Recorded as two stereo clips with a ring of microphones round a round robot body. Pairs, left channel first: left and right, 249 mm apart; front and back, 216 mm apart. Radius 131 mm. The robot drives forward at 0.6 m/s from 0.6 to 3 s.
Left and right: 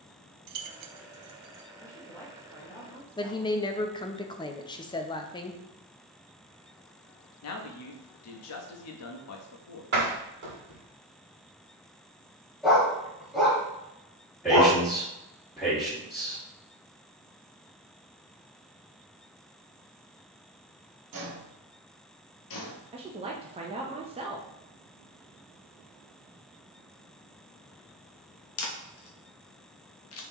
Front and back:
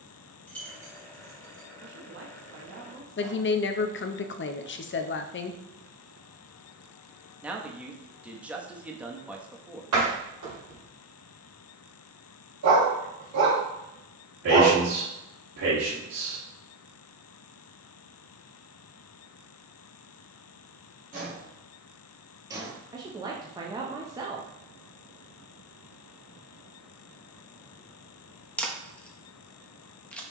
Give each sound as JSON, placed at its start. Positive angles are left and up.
{"t": 0.5, "sound": "keys jangling", "azimuth_deg": -85, "distance_m": 0.5}
{"t": 1.8, "sound": "a woman speaking", "azimuth_deg": 170, "distance_m": 0.9}
{"t": 3.2, "sound": "a woman speaking", "azimuth_deg": 20, "distance_m": 0.5}
{"t": 7.4, "sound": "a man speaking", "azimuth_deg": 95, "distance_m": 0.9}
{"t": 9.9, "sound": "a door slam", "azimuth_deg": -145, "distance_m": 2.0}
{"t": 12.6, "sound": "a dog barking", "azimuth_deg": 180, "distance_m": 1.5}
{"t": 14.4, "sound": "a man speaking", "azimuth_deg": 180, "distance_m": 1.9}
{"t": 21.1, "sound": "footsteps", "azimuth_deg": -120, "distance_m": 1.4}
{"t": 22.9, "sound": "a woman speaking", "azimuth_deg": -130, "distance_m": 0.6}
{"t": 28.6, "sound": "a camera shutter", "azimuth_deg": 85, "distance_m": 0.9}